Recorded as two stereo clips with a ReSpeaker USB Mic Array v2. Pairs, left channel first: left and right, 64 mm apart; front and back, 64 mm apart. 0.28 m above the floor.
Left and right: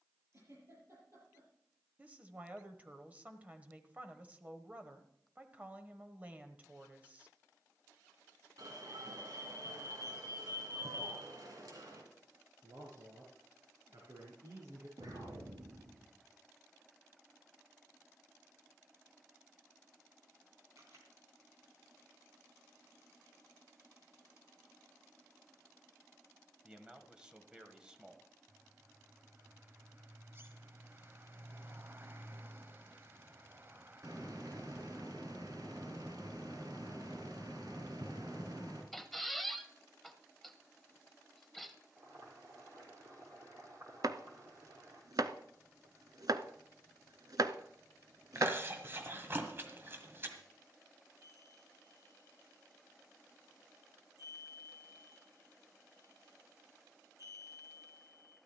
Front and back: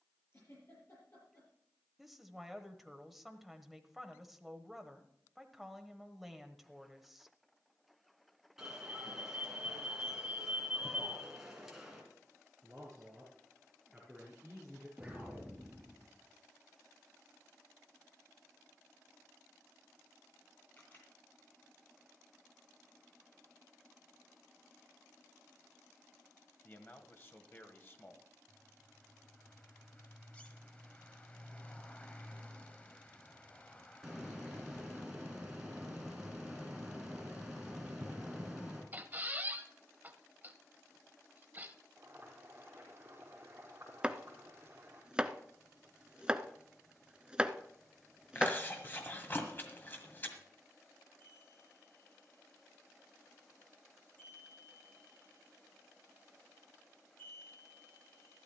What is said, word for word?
This is why other turtles sometimes make fun of a slow brother by calling him a land tortoise. Lancelot, after an easy victory, the amount was so very small.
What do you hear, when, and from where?
0.3 s a giggle: 45° right, 7 m
2.0 s a woman speaking: 95° right, 1.2 m
8.6 s an alarm: 95° right, 3.5 m
12.6 s a man speaking: 95° right, 3.5 m
15.0 s an explosion: 100° right, 6 m
20.8 s a camera shutter: 60° right, 3.5 m
26.6 s a man speaking: 20° right, 1.4 m
28.5 s a bird: 60° right, 0.9 m
34.0 s a hiss: 100° right, 4 m
38.9 s a squeak: 175° left, 0.8 m
42.0 s boiling: 120° right, 4 m
44.0 s chopping: 105° right, 0.6 m
48.4 s chewing: 50° right, 1.7 m
51.2 s a chime: 55° right, 9.5 m